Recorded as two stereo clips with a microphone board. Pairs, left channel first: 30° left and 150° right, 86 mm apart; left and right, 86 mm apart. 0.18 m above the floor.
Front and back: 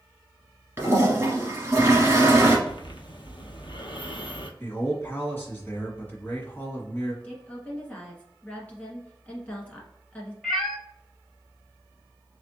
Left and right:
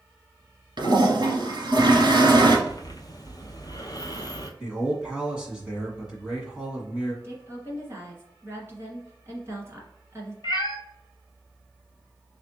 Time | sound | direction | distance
0.8 | a toilet flushing | 90° right | 1.6 m
2.7 | breathing | 50° left | 0.7 m
4.6 | a man speaking | 20° right | 1.5 m
7.2 | a woman speaking | 40° right | 1.7 m
10.4 | a cat meowing | 115° left | 0.6 m